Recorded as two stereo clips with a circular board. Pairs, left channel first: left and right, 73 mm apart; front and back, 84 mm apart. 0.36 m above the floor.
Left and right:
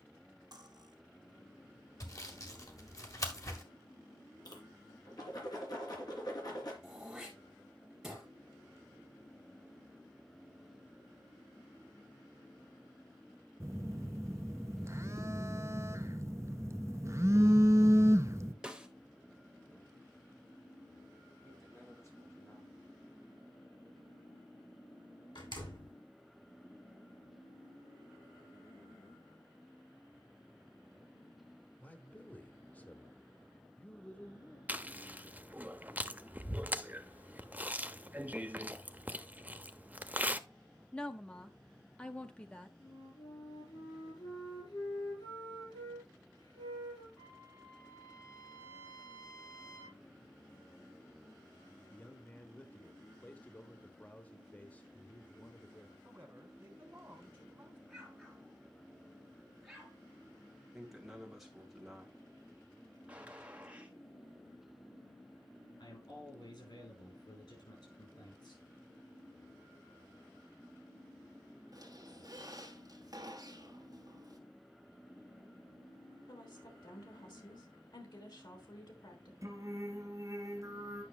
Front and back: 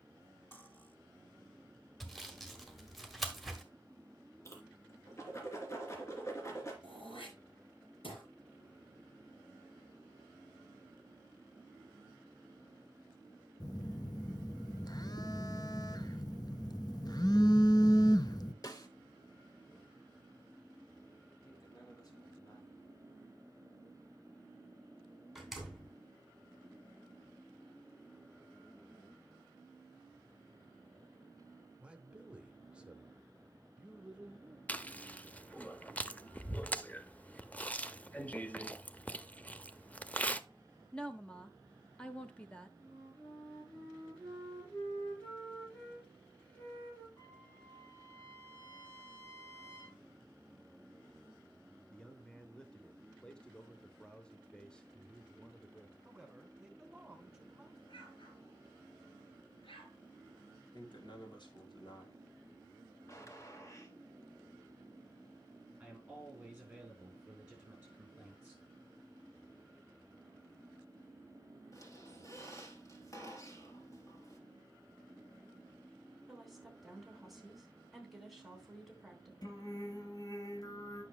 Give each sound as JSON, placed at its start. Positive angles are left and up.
{"t": 0.5, "sound": "cutlery clinking", "azimuth_deg": -65, "distance_m": 1.4}
{"t": 2.0, "sound": "sawing", "azimuth_deg": 90, "distance_m": 1.6}
{"t": 4.5, "sound": "a whoosh", "azimuth_deg": 55, "distance_m": 2.5}
{"t": 6.8, "sound": "throat clearing", "azimuth_deg": -5, "distance_m": 4.5}
{"t": 13.6, "sound": "a phone buzzing", "azimuth_deg": -40, "distance_m": 0.5}
{"t": 18.6, "sound": "a snare drum", "azimuth_deg": -15, "distance_m": 1.1}
{"t": 21.4, "sound": "a man speaking", "azimuth_deg": 40, "distance_m": 3.5}
{"t": 25.4, "sound": "a door slam", "azimuth_deg": 95, "distance_m": 2.5}
{"t": 31.8, "sound": "a man speaking", "azimuth_deg": 120, "distance_m": 0.9}
{"t": 34.7, "sound": "chewing", "azimuth_deg": -50, "distance_m": 0.6}
{"t": 40.9, "sound": "a woman speaking", "azimuth_deg": 55, "distance_m": 0.9}
{"t": 42.8, "sound": "a flute", "azimuth_deg": 75, "distance_m": 5.5}
{"t": 47.2, "sound": "a trumpet", "azimuth_deg": 50, "distance_m": 5.5}
{"t": 51.9, "sound": "a man speaking", "azimuth_deg": 65, "distance_m": 0.8}
{"t": 56.0, "sound": "a man speaking", "azimuth_deg": -115, "distance_m": 1.6}
{"t": 57.9, "sound": "an explosion", "azimuth_deg": 5, "distance_m": 4.0}
{"t": 60.7, "sound": "a man speaking", "azimuth_deg": 0, "distance_m": 2.5}
{"t": 63.1, "sound": "a gunshot", "azimuth_deg": -25, "distance_m": 1.5}
{"t": 65.8, "sound": "a man speaking", "azimuth_deg": 100, "distance_m": 6.0}
{"t": 71.7, "sound": "a squeak", "azimuth_deg": -50, "distance_m": 1.4}
{"t": 76.3, "sound": "a woman speaking", "azimuth_deg": 90, "distance_m": 3.0}
{"t": 79.4, "sound": "singing", "azimuth_deg": -40, "distance_m": 2.0}